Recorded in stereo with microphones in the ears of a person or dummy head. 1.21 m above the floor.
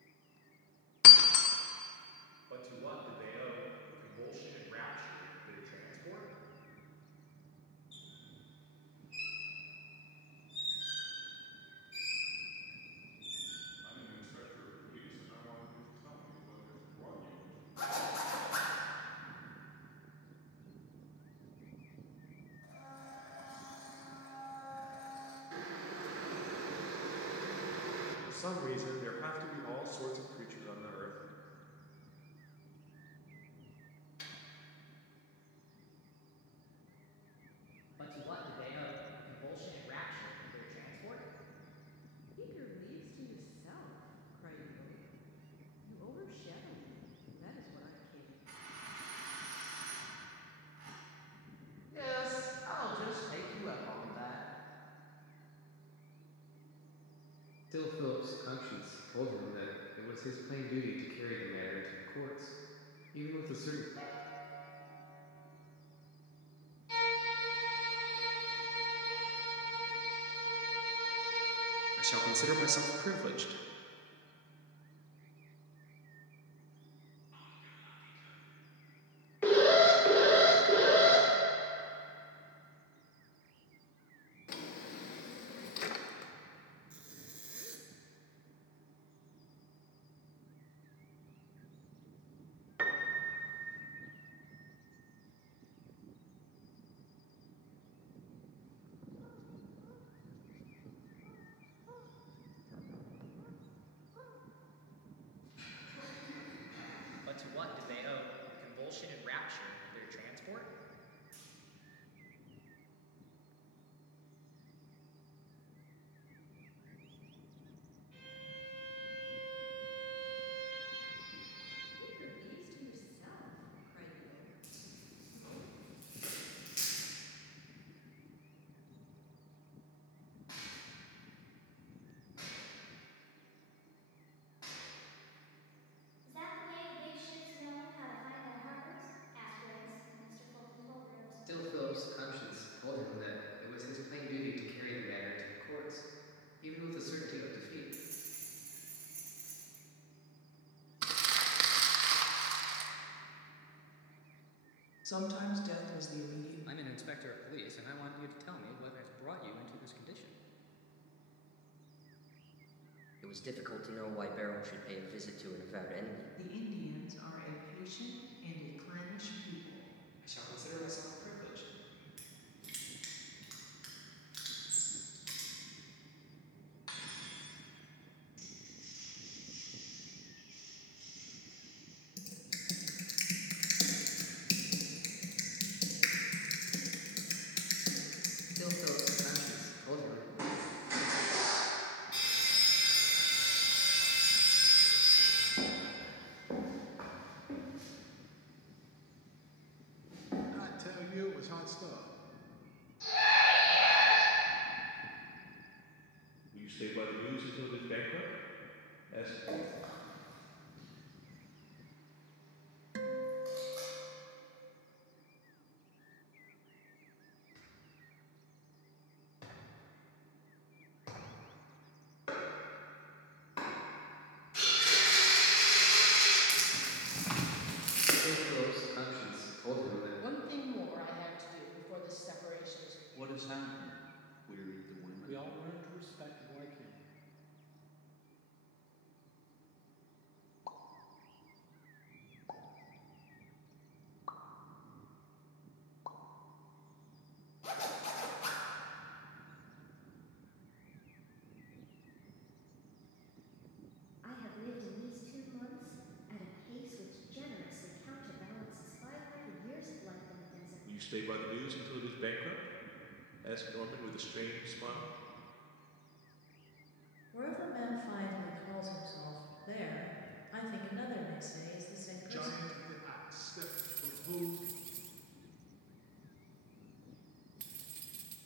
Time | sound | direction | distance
1.0 | breaking glass | 60° left (ahead or behind) | 0.5 m
2.5 | a man speaking | 65° right (ahead or behind) | 1.2 m
7.9 | a squeak | 40° left (ahead or behind) | 2.5 m
13.8 | a man speaking | centre (ahead or behind) | 2.5 m
17.8 | a zipper | 80° left | 1.6 m
22.6 | a blender | 60° left (ahead or behind) | 1.1 m
25.5 | boiling | 70° right (ahead or behind) | 0.9 m
28.3 | a man speaking | 15° left (ahead or behind) | 1.1 m
34.2 | a microwave | 55° left (ahead or behind) | 1.3 m
38.0 | a man speaking | 65° left (ahead or behind) | 0.7 m
42.4 | a woman speaking | 60° left (ahead or behind) | 0.6 m
48.5 | a dropped coin | 50° right (ahead or behind) | 1.8 m
51.9 | a woman speaking | 5° left (ahead or behind) | 1.3 m
57.7 | a man speaking | 65° left (ahead or behind) | 0.7 m
64.0 | a piano | centre (ahead or behind) | 2.5 m
66.9 | a violin | 25° left (ahead or behind) | 3 m
72.0 | a man speaking | 50° right (ahead or behind) | 0.6 m
77.3 | whispering | 15° left (ahead or behind) | 2.5 m
79.4 | an alarm | 15° left (ahead or behind) | 1.3 m
84.5 | a drawer | 55° left (ahead or behind) | 0.5 m
86.9 | a zipper | 5° right (ahead or behind) | 0.5 m
92.8 | a piano | 5° right (ahead or behind) | 0.7 m
98.6 | a bird | 15° right (ahead or behind) | 0.6 m
105.4 | throat clearing | 55° left (ahead or behind) | 2 m
107.3 | a man speaking | 60° right (ahead or behind) | 1.0 m
111.3 | a clunk | 45° right (ahead or behind) | 1.8 m
118.1 | a violin | 5° left (ahead or behind) | 2 m
122.0 | a woman speaking | 85° left | 1.8 m
124.6 | tearing paper | 30° left (ahead or behind) | 2.5 m
130.5 | a rattle | 15° left (ahead or behind) | 1.5 m
136.3 | a woman speaking | 30° right (ahead or behind) | 2.5 m
141.5 | a man speaking | 75° left (ahead or behind) | 1.8 m
147.9 | keys jangling | 20° right (ahead or behind) | 0.9 m
151.0 | crumpling | 50° right (ahead or behind) | 0.7 m
155.1 | a woman speaking | 80° left | 1.2 m
156.7 | a man speaking | 50° left (ahead or behind) | 0.7 m
163.2 | a man speaking | 10° left (ahead or behind) | 0.9 m
166.4 | a woman speaking | 85° left | 1.3 m
170.2 | a man speaking | 50° left (ahead or behind) | 2.5 m
172.2 | crushing | 5° right (ahead or behind) | 1.3 m
174.7 | a bird | 15° right (ahead or behind) | 0.6 m
176.9 | cutlery clinking | 15° left (ahead or behind) | 0.9 m
178.4 | crumpling | 30° left (ahead or behind) | 3.5 m
182.2 | typing on a keyboard | 30° left (ahead or behind) | 0.8 m
188.6 | a man speaking | 80° left | 1.2 m
190.3 | crushing | 15° right (ahead or behind) | 1.6 m
192.1 | a bell | 25° left (ahead or behind) | 3 m
195.6 | footsteps | 35° right (ahead or behind) | 2.5 m
200.5 | a man speaking | 10° right (ahead or behind) | 0.7 m
203.0 | a scream | 55° left (ahead or behind) | 2 m
206.5 | a man speaking | 35° left (ahead or behind) | 0.7 m
209.5 | dripping | 25° right (ahead or behind) | 2.5 m
212.9 | a guitar | 65° right (ahead or behind) | 0.6 m
217.6 | a thud | 50° left (ahead or behind) | 2.5 m
222.3 | chopping | 20° left (ahead or behind) | 1.8 m
224.5 | a blender | 40° left (ahead or behind) | 3 m
226.5 | tearing paper | 5° right (ahead or behind) | 0.9 m
228.2 | a man speaking | 15° left (ahead or behind) | 1.5 m
230.2 | a woman speaking | 25° left (ahead or behind) | 1.4 m
233.2 | a man speaking | 20° left (ahead or behind) | 1.2 m
235.2 | a man speaking | 10° right (ahead or behind) | 0.7 m
240.7 | a pop | 50° left (ahead or behind) | 0.5 m
247.6 | a zipper | 45° left (ahead or behind) | 1.1 m
254.2 | a woman speaking | 15° left (ahead or behind) | 1.0 m
260.9 | a man speaking | 20° right (ahead or behind) | 0.6 m
267.3 | a woman speaking | 45° left (ahead or behind) | 1.1 m
272.2 | a man speaking | 30° right (ahead or behind) | 0.9 m
273.6 | keys jangling | 45° right (ahead or behind) | 0.9 m